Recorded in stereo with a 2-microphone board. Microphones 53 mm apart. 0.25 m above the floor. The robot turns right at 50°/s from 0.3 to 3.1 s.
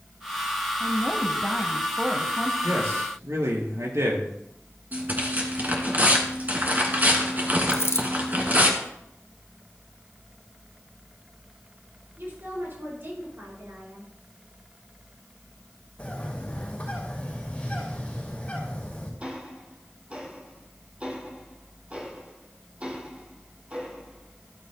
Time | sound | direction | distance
0.8 | a woman speaking | 135° left | 1.1 m
2.6 | a man speaking | 55° right (ahead or behind) | 4 m
4.9 | tearing paper | 35° right (ahead or behind) | 2.5 m
7.7 | a dropped coin | 55° left (ahead or behind) | 1.6 m
12.2 | a woman speaking | 45° right (ahead or behind) | 6.5 m
16.0 | a bird | 20° left (ahead or behind) | 7 m
19.2 | ticking | 25° right (ahead or behind) | 2 m